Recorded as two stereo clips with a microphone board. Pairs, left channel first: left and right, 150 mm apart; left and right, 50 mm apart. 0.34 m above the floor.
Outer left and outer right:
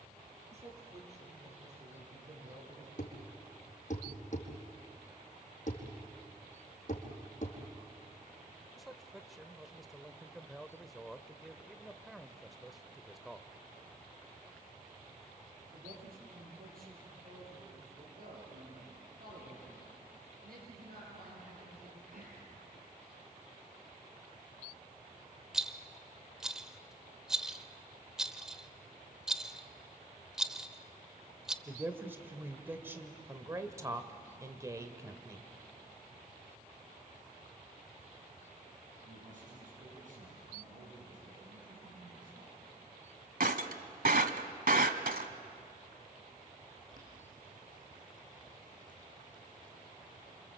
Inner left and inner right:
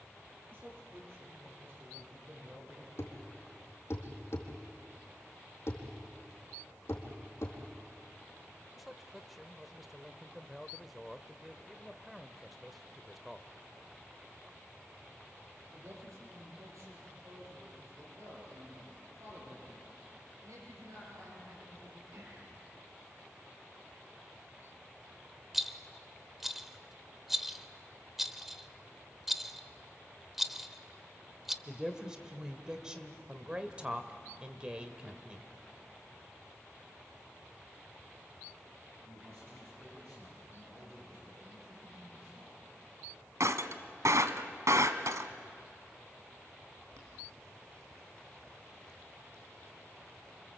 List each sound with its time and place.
0.5 s a man speaking: 45° right (ahead or behind), 6 m; by 2.9 s 50° right (ahead or behind), 8 m
3.0 s a thud: 55° left (ahead or behind), 4 m
8.8 s a man speaking: centre (ahead or behind), 0.9 m
15.7 s a woman speaking: 80° right, 8.5 m
18.2 s a man speaking: 80° right, 8 m
22.1 s whispering: 70° right (ahead or behind), 3.5 m
25.5 s a rattle: 5° right (ahead or behind), 0.7 m
31.7 s a woman speaking: 15° right (ahead or behind), 1.5 m
33.3 s a woman speaking: 20° right (ahead or behind), 1.3 m
39.0 s a man speaking: 60° right (ahead or behind), 9.5 m
43.4 s breaking glass: 75° right (ahead or behind), 1.1 m
46.9 s boiling: 65° right (ahead or behind), 6 m